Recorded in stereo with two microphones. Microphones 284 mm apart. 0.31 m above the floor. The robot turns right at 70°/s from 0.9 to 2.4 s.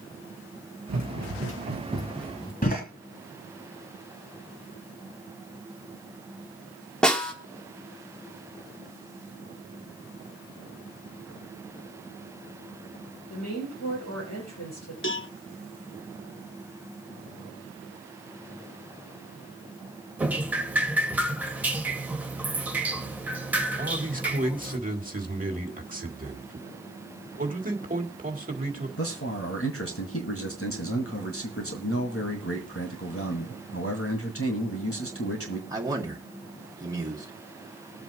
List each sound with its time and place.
0.9 s running footsteps: 75° right (ahead or behind), 3 m; by 2.5 s 20° left (ahead or behind), 4.5 m
2.6 s a door slam: 35° left (ahead or behind), 3 m
7.0 s a snare drum: 5° left (ahead or behind), 2.5 m
13.3 s a woman speaking: 75° left (ahead or behind), 8.5 m
15.0 s a cowbell: 45° left (ahead or behind), 0.6 m
20.2 s dripping: 5° right (ahead or behind), 1.4 m
23.8 s a man speaking: 30° right (ahead or behind), 1.9 m
29.0 s a man speaking: 55° left (ahead or behind), 1.9 m
35.7 s a man speaking: 15° right (ahead or behind), 2 m